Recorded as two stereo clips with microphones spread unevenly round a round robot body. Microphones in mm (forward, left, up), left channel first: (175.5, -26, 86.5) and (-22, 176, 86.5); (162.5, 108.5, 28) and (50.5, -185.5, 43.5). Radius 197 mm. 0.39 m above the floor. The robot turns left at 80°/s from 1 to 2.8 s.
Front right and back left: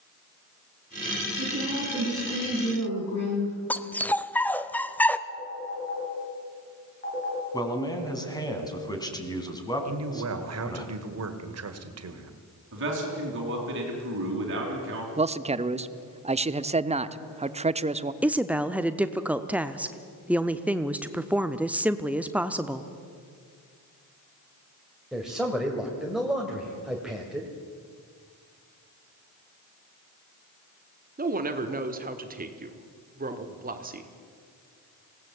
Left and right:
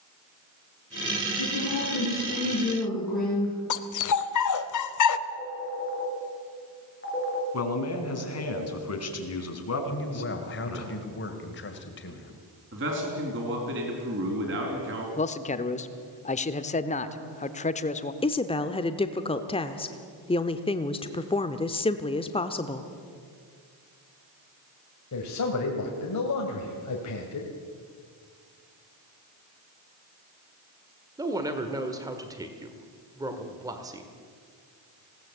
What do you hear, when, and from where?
1.4 s a woman speaking: 95° left, 6.5 m; by 3.5 s 20° right, 6.5 m
3.7 s a dog barking: 40° left, 0.9 m
5.3 s a phone ringing: 15° left, 4.5 m
7.5 s a man speaking: 30° left, 3.5 m
9.8 s a man speaking: 120° left, 1.9 m
12.7 s a man speaking: 170° right, 3.5 m
15.2 s a man speaking: 95° left, 0.8 m
18.2 s a woman speaking: 60° left, 0.8 m
25.1 s a man speaking: 45° left, 2 m
31.2 s a woman speaking: 170° left, 1.5 m